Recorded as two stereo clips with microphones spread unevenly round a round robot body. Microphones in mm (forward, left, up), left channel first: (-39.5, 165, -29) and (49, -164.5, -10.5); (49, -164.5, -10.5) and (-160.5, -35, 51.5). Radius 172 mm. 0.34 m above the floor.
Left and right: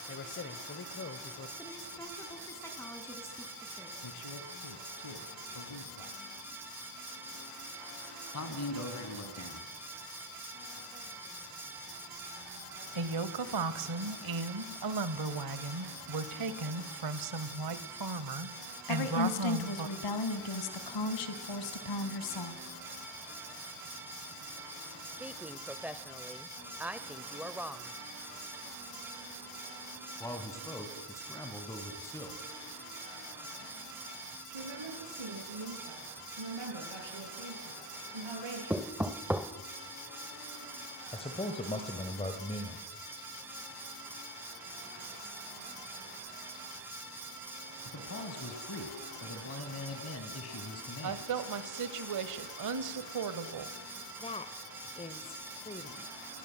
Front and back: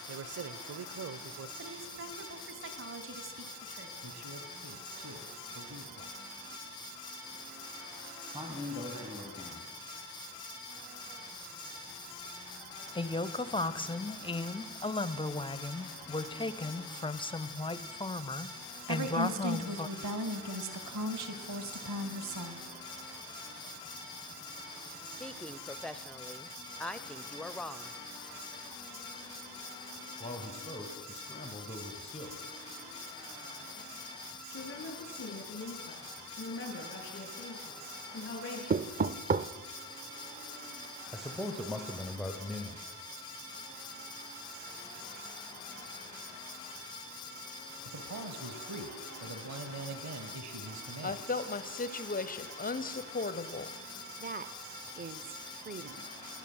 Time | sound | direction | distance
0.1 | a man speaking | 145° left | 1.2 m
1.6 | a woman speaking | 175° right | 3 m
4.0 | a man speaking | 115° left | 2.5 m
8.3 | a man speaking | 65° left | 3 m
12.9 | a woman speaking | 85° right | 1.7 m
18.9 | a woman speaking | 115° left | 2.5 m
25.2 | a woman speaking | 10° left | 0.9 m
30.2 | a man speaking | 25° left | 2.5 m
34.5 | a woman speaking | 60° right | 6 m
38.7 | knocking | 165° right | 1.0 m
41.1 | a man speaking | 45° left | 1.8 m
47.9 | a man speaking | 150° left | 2.5 m
51.0 | a woman speaking | 55° right | 1.7 m
54.2 | a woman speaking | 130° left | 1.0 m